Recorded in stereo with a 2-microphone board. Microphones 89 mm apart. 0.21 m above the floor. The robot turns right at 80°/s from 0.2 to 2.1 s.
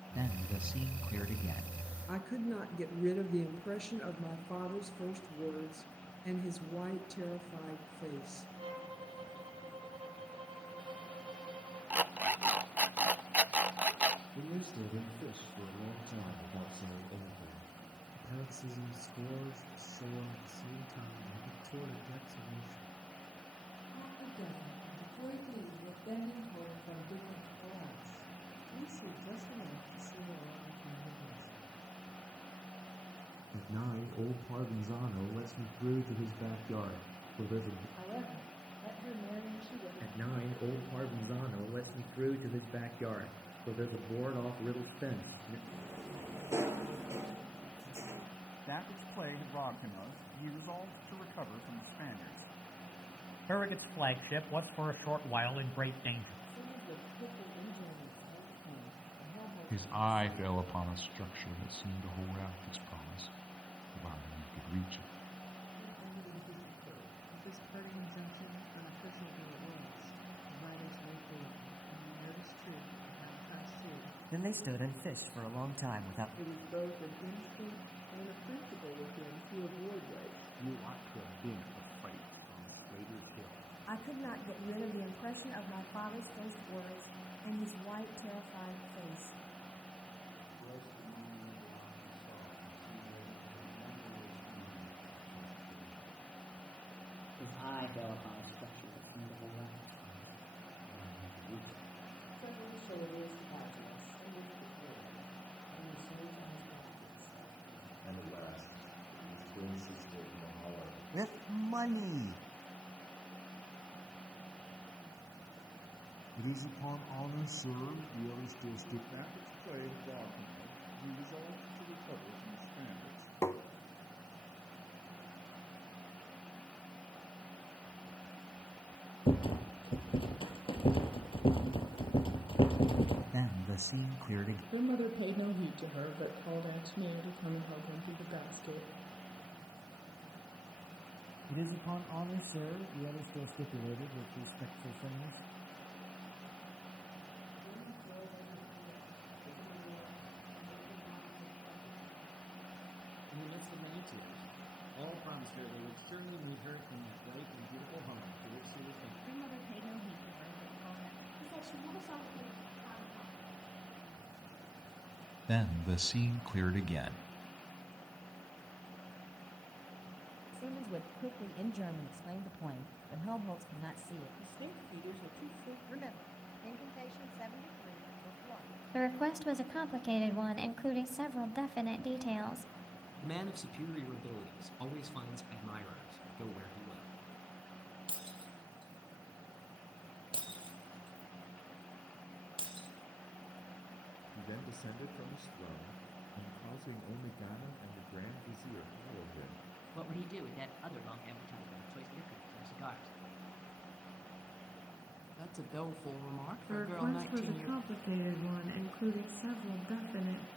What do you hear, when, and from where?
0.1 s a man speaking: 55° right, 1.5 m; by 1.7 s 70° left, 1.5 m
2.1 s a woman speaking: 5° left (ahead or behind), 3.5 m
8.6 s a violin: 75° right (ahead or behind), 5.5 m
11.9 s an alarm clock: 20° right (ahead or behind), 0.6 m
14.3 s a man speaking: 70° right (ahead or behind), 5.5 m
18.1 s a man speaking: 45° right (ahead or behind), 3 m
23.9 s a woman speaking: 60° left (ahead or behind), 7.5 m
27.6 s a woman speaking: 35° left (ahead or behind), 6 m
33.5 s a man speaking: 40° right (ahead or behind), 1.8 m
38.0 s a woman speaking: 10° right (ahead or behind), 7.5 m
40.0 s a man speaking: 20° right (ahead or behind), 3.5 m
45.7 s a sliding door: 30° right (ahead or behind), 3.5 m
48.7 s a man speaking: 25° left (ahead or behind), 1.3 m
53.5 s a man speaking: 20° left (ahead or behind), 1.2 m
56.5 s a woman speaking: 70° left (ahead or behind), 5 m
59.7 s a man speaking: 15° right (ahead or behind), 1.7 m
65.8 s a man speaking: 30° left (ahead or behind), 8.5 m
67.3 s a woman speaking: 40° left (ahead or behind), 3.5 m
74.3 s a man speaking: 25° right (ahead or behind), 1.3 m
76.4 s a woman speaking: 30° left (ahead or behind), 3 m
80.6 s a man speaking: 20° right (ahead or behind), 1.8 m
83.9 s a woman speaking: 25° left (ahead or behind), 1.7 m
90.5 s a man speaking: 65° left (ahead or behind), 8.5 m
97.4 s a man speaking: 20° left (ahead or behind), 7 m
102.4 s a woman speaking: 75° left (ahead or behind), 9 m
108.0 s a man speaking: 35° left (ahead or behind), 8 m
111.1 s a man speaking: 40° right (ahead or behind), 1.3 m
116.4 s a man speaking: 40° left (ahead or behind), 1.7 m
119.1 s a man speaking: 35° right (ahead or behind), 4 m
123.4 s tapping: 30° left (ahead or behind), 1.0 m
129.3 s a rattle: 75° left (ahead or behind), 2 m
133.3 s a man speaking: 35° right (ahead or behind), 1.4 m
134.7 s a woman speaking: 70° right (ahead or behind), 3.5 m
141.5 s a man speaking: 25° right (ahead or behind), 1.1 m
147.6 s a woman speaking: 60° left (ahead or behind), 9.5 m
153.3 s a man speaking: 55° right (ahead or behind), 2.5 m
159.3 s a woman speaking: 15° left (ahead or behind), 1.7 m
161.4 s a woman speaking: centre (ahead or behind), 9.5 m
165.5 s a man speaking: 5° right (ahead or behind), 1.4 m
170.5 s a woman speaking: 5° right (ahead or behind), 1.0 m
174.4 s a woman speaking: 65° right (ahead or behind), 4.5 m
175.9 s a woman speaking: 10° left (ahead or behind), 1.6 m
178.9 s a woman speaking: 5° right (ahead or behind), 1.5 m
183.2 s a man speaking: 5° right (ahead or behind), 2.5 m
188.1 s breaking glass: 70° right (ahead or behind), 3 m
194.3 s a man speaking: 50° left (ahead or behind), 3 m
199.9 s a man speaking: 5° left (ahead or behind), 2 m
205.4 s a woman speaking: 5° left (ahead or behind), 1.9 m
206.7 s a woman speaking: 25° right (ahead or behind), 2.5 m